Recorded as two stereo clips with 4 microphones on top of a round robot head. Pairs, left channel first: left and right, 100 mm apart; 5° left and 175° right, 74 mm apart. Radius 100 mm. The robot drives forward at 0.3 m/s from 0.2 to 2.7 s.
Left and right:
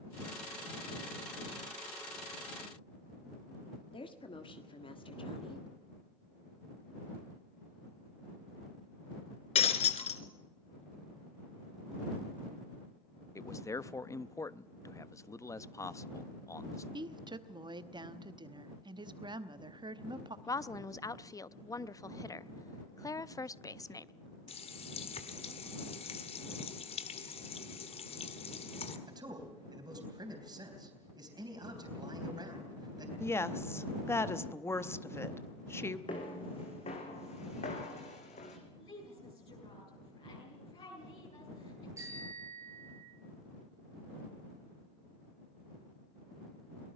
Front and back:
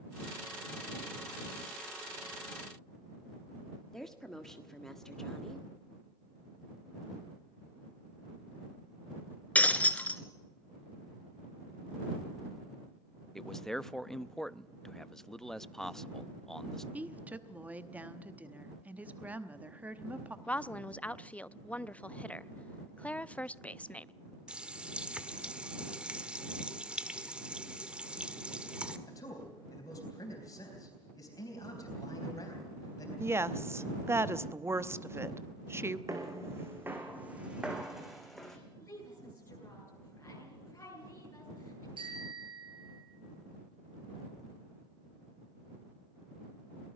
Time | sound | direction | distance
3.9 | a woman speaking | 90° left | 1.7 m
9.6 | breaking glass | 75° left | 0.9 m
13.3 | a man speaking | 85° left | 0.6 m
16.9 | a woman speaking | 110° right | 1.1 m
20.5 | a woman speaking | 70° left | 0.6 m
24.5 | a running tap | 110° left | 1.5 m
29.1 | a man speaking | 40° right | 3.5 m
33.2 | a woman speaking | 145° left | 0.9 m
36.1 | footsteps | 140° left | 3 m
38.8 | a woman speaking | 65° left | 9.5 m
42.0 | a bicycle bell | 155° right | 9 m